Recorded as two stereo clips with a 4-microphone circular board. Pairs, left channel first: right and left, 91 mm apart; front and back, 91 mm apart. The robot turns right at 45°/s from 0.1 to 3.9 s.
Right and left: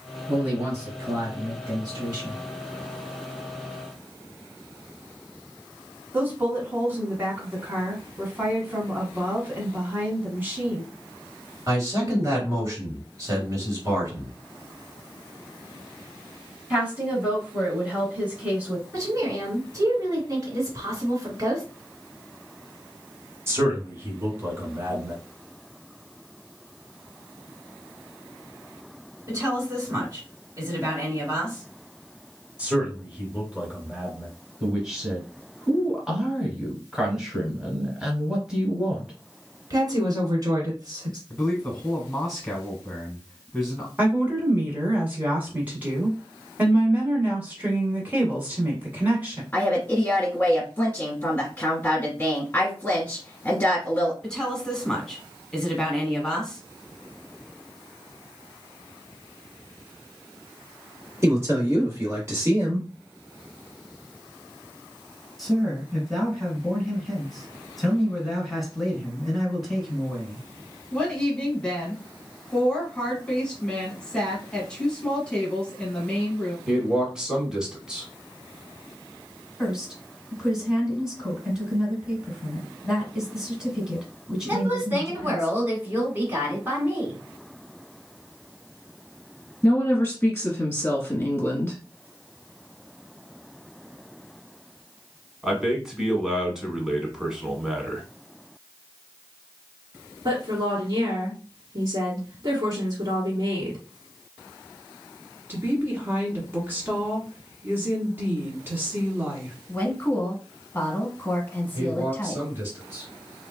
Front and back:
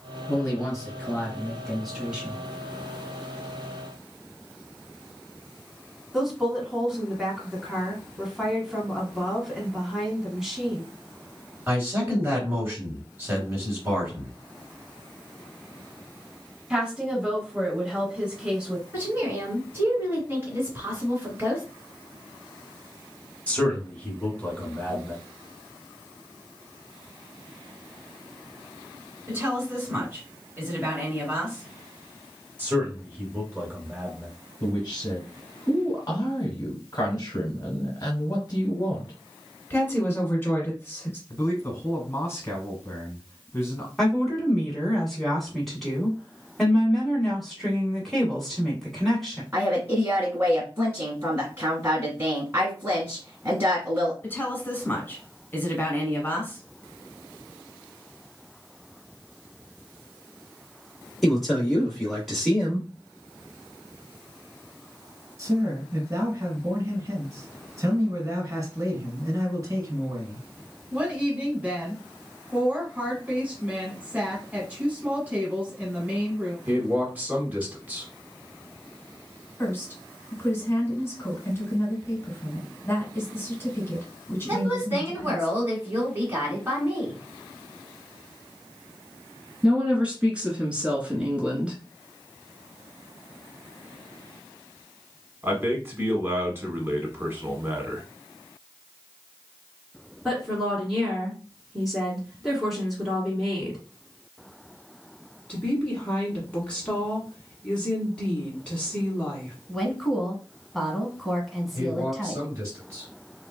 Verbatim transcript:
only wants to collab and make demonstration. Those bullet holes in the back of the car were fired from above and behind the machine. I second that motion, said Missus Barton. Casting a vote for it would help his case with... But Miriam, do you really think it is possible for ghosts? Certainly, he looked like a madman. But tell us this much. Is it about any of us? Certainly, he looked like a madman. The witch said, "Who are you, countryman, and what do you want?" Patsy was overjoyed at this. I believe the whole of Moscow will burn. There's an... I've ordered a meter, as you asked me to do, and my men are now stringing the cables to make the connection. I have an idiotic way of flinching from the confounded thing. I flinch and duck a little... But tell us this much. Is it about any of us? He will tell you if you like to see him. Sir, if thou have borne him hence, tell me where thou hast laid him, and I will take him away. One evening then, four hard-faced men sat at two small tables in the main room. He had walked some distance. First, he put his hand in his coat and took another paper from it. That is the certificate which... Simplest thing in the world, if you'll be guided by me. No one ever speaks of himself in England. I beg to be allowed to relate a personal matter. But for Laudonnière, he said, their fortunes would all be made. To be behind a bookstall is indeed to see life. When cool, bottle, cork, and seal it tight. He walked some distance.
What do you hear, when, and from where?
0.3 s a man speaking: 25° left, 1.8 m; by 2.4 s 120° left, 1.8 m
6.1 s a woman speaking: 105° left, 1.2 m
11.7 s a man speaking: 125° left, 2 m
16.7 s a woman speaking: 130° left, 1.6 m
18.9 s a woman speaking: 125° left, 2 m
23.5 s a man speaking: 60° left, 1.5 m
29.3 s a woman speaking: 130° left, 2 m
32.6 s a man speaking: 150° left, 1.8 m
34.6 s a man speaking: 15° left, 1.3 m
39.7 s a woman speaking: 65° left, 1.8 m
41.3 s a man speaking: 10° right, 1.7 m
44.0 s a woman speaking: 85° left, 1.6 m
49.5 s a woman speaking: 145° right, 1.4 m
54.2 s a woman speaking: 15° right, 1.2 m
61.2 s a man speaking: 90° left, 1.8 m
65.4 s a man speaking: straight behind, 1.7 m
70.9 s a woman speaking: 150° right, 1.1 m
76.7 s a man speaking: 160° left, 1.2 m
79.6 s a woman speaking: 15° left, 1.6 m
84.5 s a woman speaking: 140° left, 1.9 m
89.6 s a woman speaking: 120° right, 1.4 m
95.4 s a man speaking: 170° left, 1.1 m
100.2 s a woman speaking: 90° left, 1.5 m
105.5 s a woman speaking: 65° left, 1.2 m
109.7 s a woman speaking: 90° right, 1.1 m
111.7 s a man speaking: 135° left, 2 m